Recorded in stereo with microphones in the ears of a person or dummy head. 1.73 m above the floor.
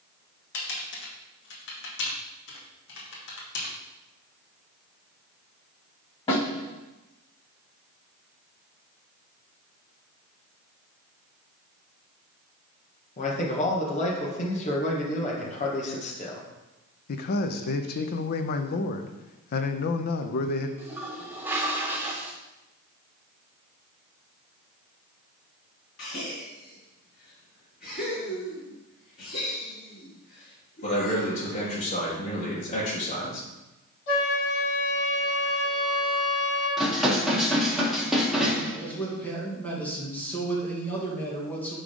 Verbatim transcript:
When I think of all the delightful things you are going to do, I can hardly sit still. Because they have taken away my Lord, and I know not where they have. But I rarely took exercise merely as exercise. As with pa- medicine, so with any other matter whatsoever.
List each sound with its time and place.
0.5 s typing on a keyboard: 70° left (ahead or behind), 1.9 m
6.3 s a snare drum: 35° left (ahead or behind), 4.5 m
13.2 s a man speaking: 35° left (ahead or behind), 1.5 m
17.1 s a man speaking: 55° left (ahead or behind), 0.7 m
20.8 s a toilet flushing: 10° right (ahead or behind), 1.0 m
26.0 s a gasp: 50° left (ahead or behind), 3.5 m
30.8 s a man speaking: 35° left (ahead or behind), 1.9 m
34.1 s a flute: 75° left (ahead or behind), 4 m
36.8 s dishes clattering: 5° right (ahead or behind), 2 m
38.7 s a man speaking: 5° left (ahead or behind), 2 m